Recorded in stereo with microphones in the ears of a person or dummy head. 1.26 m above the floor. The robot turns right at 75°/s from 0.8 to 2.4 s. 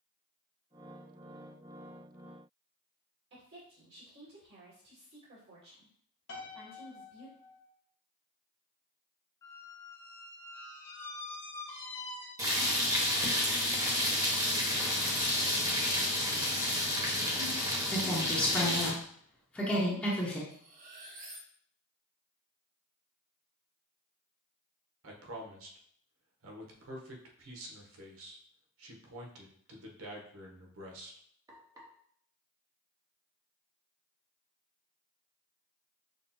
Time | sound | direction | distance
3.3 | a woman speaking | 60° right (ahead or behind) | 2.5 m
6.3 | a piano | 60° left (ahead or behind) | 1.2 m
9.4 | a squeak | 25° left (ahead or behind) | 0.6 m
12.4 | boiling | 25° right (ahead or behind) | 1.4 m
17.9 | a woman speaking | 5° left (ahead or behind) | 1.1 m
20.5 | cutlery clinking | 50° right (ahead or behind) | 0.7 m
25.0 | a man speaking | 75° right (ahead or behind) | 1.1 m
31.5 | frying | 25° right (ahead or behind) | 1.1 m